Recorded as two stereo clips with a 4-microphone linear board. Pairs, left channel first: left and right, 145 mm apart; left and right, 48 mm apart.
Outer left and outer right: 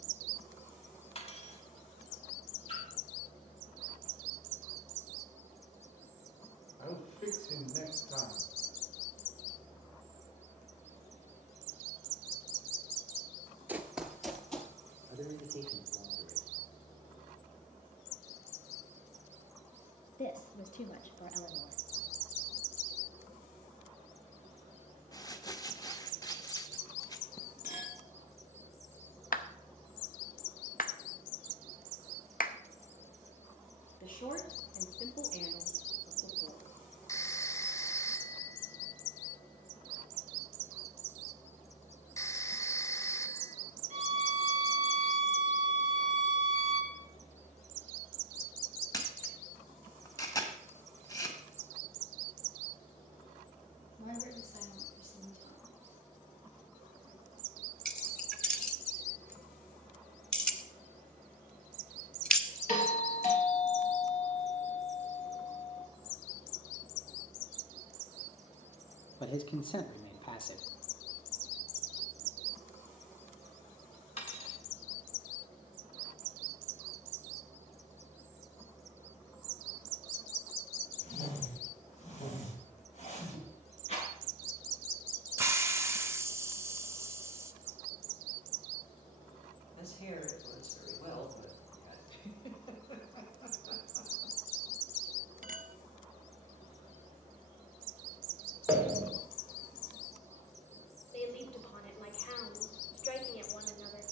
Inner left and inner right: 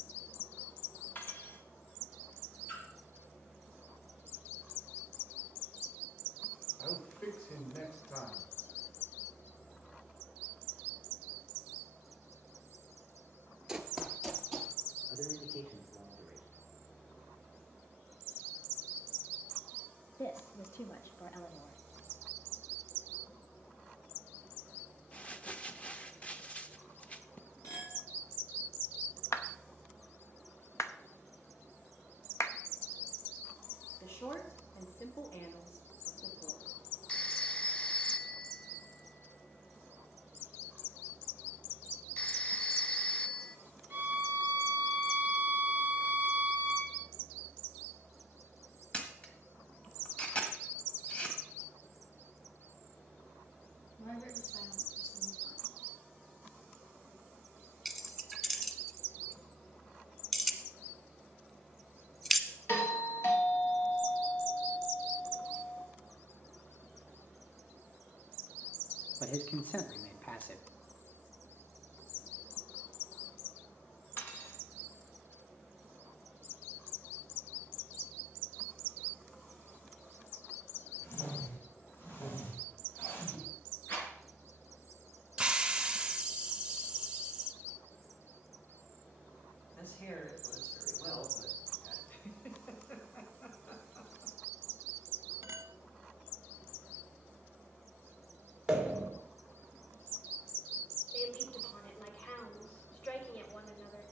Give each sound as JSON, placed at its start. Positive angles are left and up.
{"t": 1.1, "sound": "cutlery clinking", "side_deg": 45, "distance_m": 1.4}
{"t": 2.7, "sound": "a splash", "side_deg": 40, "distance_m": 6.5}
{"t": 6.8, "sound": "a man speaking", "side_deg": 55, "distance_m": 4.0}
{"t": 13.7, "sound": "running footsteps", "side_deg": -10, "distance_m": 0.9}
{"t": 15.1, "sound": "a man speaking", "side_deg": -15, "distance_m": 2.0}
{"t": 20.2, "sound": "a woman speaking", "side_deg": 60, "distance_m": 1.2}
{"t": 25.1, "sound": "crumpling", "side_deg": 25, "distance_m": 0.6}
{"t": 27.6, "sound": "a clink", "side_deg": 85, "distance_m": 5.5}
{"t": 29.3, "sound": "a clap", "side_deg": 70, "distance_m": 0.7}
{"t": 34.0, "sound": "a woman speaking", "side_deg": 70, "distance_m": 2.5}
{"t": 37.1, "sound": "a phone ringing", "side_deg": 20, "distance_m": 0.5}
{"t": 43.9, "sound": "a violin", "side_deg": -50, "distance_m": 2.0}
{"t": 48.9, "sound": "a camera shutter", "side_deg": 25, "distance_m": 1.6}
{"t": 54.0, "sound": "a woman speaking", "side_deg": 80, "distance_m": 5.5}
{"t": 57.9, "sound": "keys jangling", "side_deg": 5, "distance_m": 1.0}
{"t": 62.7, "sound": "a doorbell", "side_deg": 60, "distance_m": 3.0}
{"t": 69.2, "sound": "a man speaking", "side_deg": 35, "distance_m": 1.0}
{"t": 74.2, "sound": "cutlery clinking", "side_deg": 50, "distance_m": 1.5}
{"t": 81.0, "sound": "a whoosh", "side_deg": 55, "distance_m": 3.0}
{"t": 83.9, "sound": "a rattle", "side_deg": 45, "distance_m": 5.5}
{"t": 85.4, "sound": "a hiss", "side_deg": -15, "distance_m": 0.6}
{"t": 89.8, "sound": "a man speaking", "side_deg": 40, "distance_m": 3.5}
{"t": 92.1, "sound": "a giggle", "side_deg": 35, "distance_m": 1.7}
{"t": 95.4, "sound": "a clink", "side_deg": -75, "distance_m": 0.6}
{"t": 98.7, "sound": "a pop", "side_deg": -15, "distance_m": 1.9}
{"t": 101.1, "sound": "a woman speaking", "side_deg": 50, "distance_m": 3.0}